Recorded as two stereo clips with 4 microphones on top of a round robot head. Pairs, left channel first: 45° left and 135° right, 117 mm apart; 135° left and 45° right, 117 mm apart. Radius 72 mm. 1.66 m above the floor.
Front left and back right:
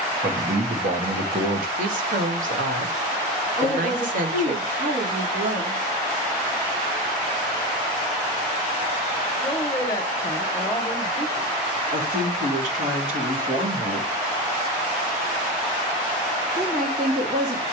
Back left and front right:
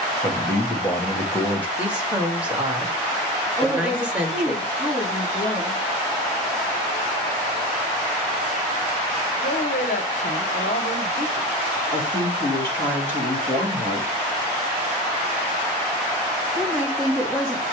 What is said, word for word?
from the, the bottom of the gorge. These photos are the oh, ninth century. I had no idea. All the way up top, they're all very different. A thief who was trying to reform her. One might think it wasn't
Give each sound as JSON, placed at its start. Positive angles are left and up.
{"t": 0.2, "sound": "a man speaking", "azimuth_deg": -145, "distance_m": 1.4}
{"t": 1.8, "sound": "a woman speaking", "azimuth_deg": -125, "distance_m": 1.7}
{"t": 3.6, "sound": "a woman speaking", "azimuth_deg": -150, "distance_m": 4.0}
{"t": 9.4, "sound": "a woman speaking", "azimuth_deg": 110, "distance_m": 1.2}
{"t": 11.9, "sound": "a woman speaking", "azimuth_deg": -150, "distance_m": 2.5}
{"t": 16.6, "sound": "a woman speaking", "azimuth_deg": -145, "distance_m": 3.0}